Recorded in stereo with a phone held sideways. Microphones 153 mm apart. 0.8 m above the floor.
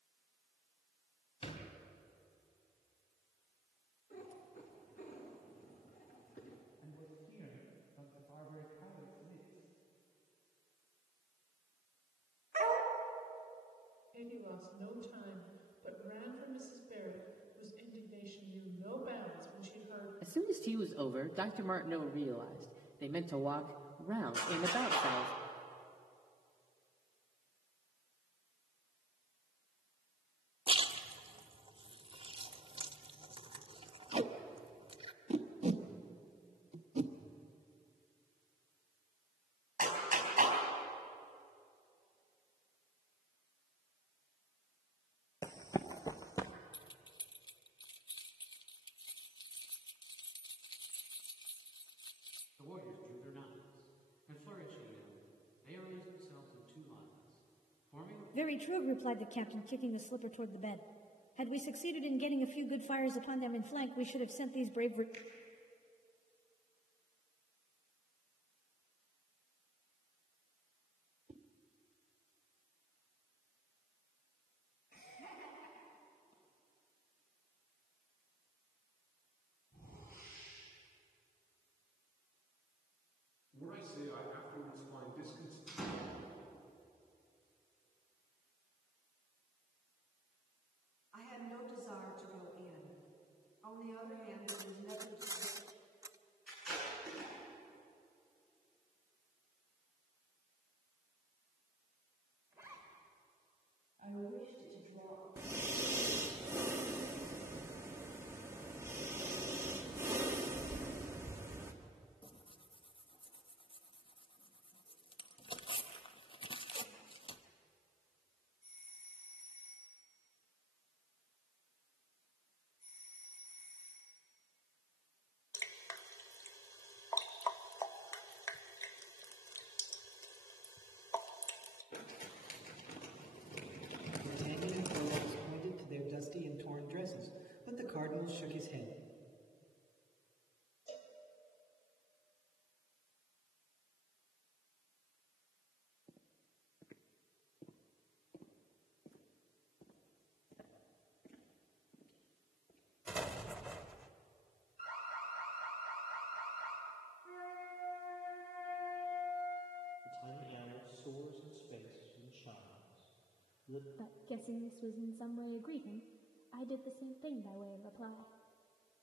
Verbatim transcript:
And the sneer of the Barbary Coward's lips. Andy lost no time, but ran for Missus Barrett, whose indignation knew no bounds when she heard. As soon as tea was over, Doctor Martineau realized they meant to walk round and about South. The warriors drew their knives, and flourishing them, they arranged themselves in two lines, forming... Very true, replied the captain, kicking the slipper toward the bed. Had we succeeded in getting a few good fires upon them in flank, we should have sent these brave... Re What I say, I afterwards find disconcerting. I had no desire to go in. On the other hand, there was nothing to say. I wished to draw. Dusty and torn dresses, but the cardinal shook his head. The tiny arrow soars in space and shines. But guessing this was in some way a greeting, I did the same thing by way of reply.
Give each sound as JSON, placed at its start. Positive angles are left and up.
{"t": 1.4, "sound": "a thud", "side_deg": 40, "distance_m": 2.0}
{"t": 4.1, "sound": "a cat meowing", "side_deg": 60, "distance_m": 4.0}
{"t": 6.8, "sound": "a man speaking", "side_deg": 30, "distance_m": 4.5}
{"t": 12.5, "sound": "a dog barking", "side_deg": -50, "distance_m": 3.0}
{"t": 14.1, "sound": "a woman speaking", "side_deg": -65, "distance_m": 2.0}
{"t": 20.2, "sound": "a man speaking", "side_deg": -15, "distance_m": 0.8}
{"t": 24.4, "sound": "a clap", "side_deg": -30, "distance_m": 8.0}
{"t": 30.7, "sound": "a splash", "side_deg": -35, "distance_m": 0.8}
{"t": 34.1, "sound": "tape being pulled", "side_deg": -45, "distance_m": 1.0}
{"t": 39.8, "sound": "a clap", "side_deg": -55, "distance_m": 4.5}
{"t": 45.4, "sound": "running footsteps", "side_deg": 20, "distance_m": 0.8}
{"t": 46.7, "sound": "keys jangling", "side_deg": 30, "distance_m": 0.7}
{"t": 52.6, "sound": "a man speaking", "side_deg": 5, "distance_m": 6.0}
{"t": 58.3, "sound": "a woman speaking", "side_deg": 50, "distance_m": 0.9}
{"t": 65.1, "sound": "a finger snap", "side_deg": -40, "distance_m": 6.0}
{"t": 71.3, "sound": "a whoosh", "side_deg": -50, "distance_m": 1.0}
{"t": 74.9, "sound": "laughter", "side_deg": 80, "distance_m": 5.0}
{"t": 79.7, "sound": "a whoosh", "side_deg": 75, "distance_m": 9.0}
{"t": 83.5, "sound": "a man speaking", "side_deg": 10, "distance_m": 9.5}
{"t": 85.7, "sound": "a door slam", "side_deg": 0, "distance_m": 5.0}
{"t": 91.1, "sound": "a woman speaking", "side_deg": 0, "distance_m": 7.0}
{"t": 94.5, "sound": "cutlery clinking", "side_deg": -20, "distance_m": 0.5}
{"t": 96.5, "sound": "tape being pulled", "side_deg": 5, "distance_m": 9.5}
{"t": 102.5, "sound": "a zipper", "side_deg": -15, "distance_m": 3.5}
{"t": 104.0, "sound": "a woman speaking", "side_deg": -50, "distance_m": 6.5}
{"t": 105.4, "sound": "breathing", "side_deg": -15, "distance_m": 1.7}
{"t": 112.2, "sound": "tearing paper", "side_deg": 35, "distance_m": 0.9}
{"t": 118.6, "sound": "a doorbell", "side_deg": 45, "distance_m": 7.0}
{"t": 125.5, "sound": "dripping", "side_deg": 20, "distance_m": 0.9}
{"t": 131.9, "sound": "crumpling", "side_deg": 65, "distance_m": 3.0}
{"t": 134.2, "sound": "a man speaking", "side_deg": -70, "distance_m": 2.0}
{"t": 140.9, "sound": "a cowbell", "side_deg": 50, "distance_m": 2.5}
{"t": 146.1, "sound": "footsteps", "side_deg": -30, "distance_m": 1.0}
{"t": 153.1, "sound": "an explosion", "side_deg": -5, "distance_m": 1.2}
{"t": 154.8, "sound": "an alarm", "side_deg": 80, "distance_m": 6.0}
{"t": 157.2, "sound": "a flute", "side_deg": 10, "distance_m": 4.0}
{"t": 160.1, "sound": "a man speaking", "side_deg": 45, "distance_m": 2.0}
{"t": 164.0, "sound": "a woman speaking", "side_deg": 30, "distance_m": 0.8}